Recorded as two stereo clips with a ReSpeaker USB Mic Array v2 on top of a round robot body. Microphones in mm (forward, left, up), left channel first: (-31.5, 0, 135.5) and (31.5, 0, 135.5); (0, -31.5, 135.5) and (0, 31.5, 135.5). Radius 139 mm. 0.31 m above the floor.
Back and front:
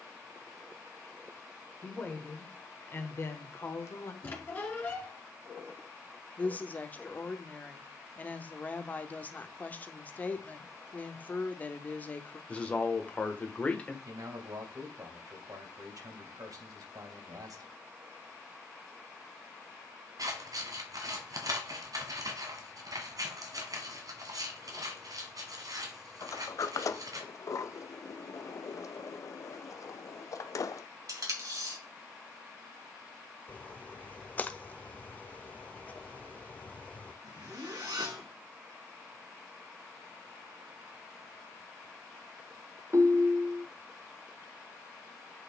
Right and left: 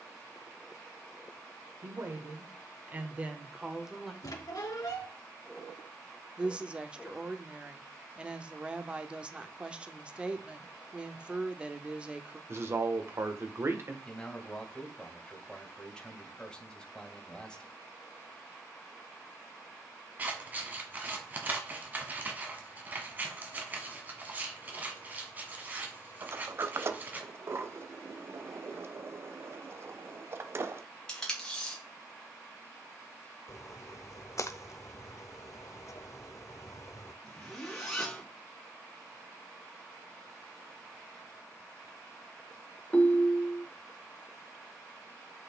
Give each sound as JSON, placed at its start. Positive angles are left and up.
{"t": 1.8, "sound": "a woman speaking", "azimuth_deg": 125, "distance_m": 2.0}
{"t": 4.2, "sound": "a squeak", "azimuth_deg": -120, "distance_m": 2.5}
{"t": 6.4, "sound": "a woman speaking", "azimuth_deg": 150, "distance_m": 1.1}
{"t": 12.5, "sound": "a woman speaking", "azimuth_deg": 120, "distance_m": 1.7}
{"t": 14.1, "sound": "a man speaking", "azimuth_deg": -10, "distance_m": 2.5}
{"t": 20.2, "sound": "scissors", "azimuth_deg": 25, "distance_m": 1.7}
{"t": 26.2, "sound": "a sliding door", "azimuth_deg": 145, "distance_m": 0.6}
{"t": 31.1, "sound": "tape being pulled", "azimuth_deg": -10, "distance_m": 3.0}
{"t": 33.5, "sound": "a splash", "azimuth_deg": -120, "distance_m": 0.8}
{"t": 37.2, "sound": "a zipper", "azimuth_deg": -5, "distance_m": 4.5}
{"t": 42.9, "sound": "a ringtone", "azimuth_deg": -25, "distance_m": 1.1}